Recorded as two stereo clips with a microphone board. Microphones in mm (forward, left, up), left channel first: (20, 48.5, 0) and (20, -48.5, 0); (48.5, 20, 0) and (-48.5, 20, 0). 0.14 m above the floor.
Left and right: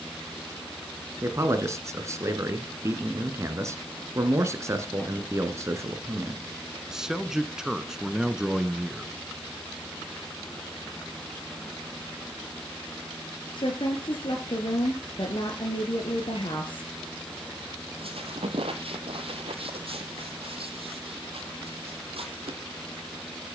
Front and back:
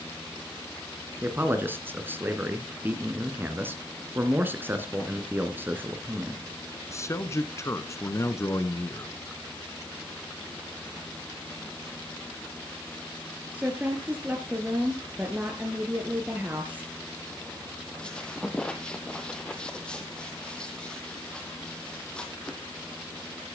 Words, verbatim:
the apologists of slavery beaten in the canvas were more successful in the field of social opinion. Seljuk Turks were now drawing near. Sir Francis left the room, but not immediately the house.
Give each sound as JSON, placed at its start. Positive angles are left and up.
{"t": 1.2, "sound": "a man speaking", "azimuth_deg": -125, "distance_m": 2.0}
{"t": 6.9, "sound": "a man speaking", "azimuth_deg": -10, "distance_m": 1.1}
{"t": 13.6, "sound": "a woman speaking", "azimuth_deg": 110, "distance_m": 2.5}
{"t": 18.0, "sound": "a squeak", "azimuth_deg": -80, "distance_m": 1.8}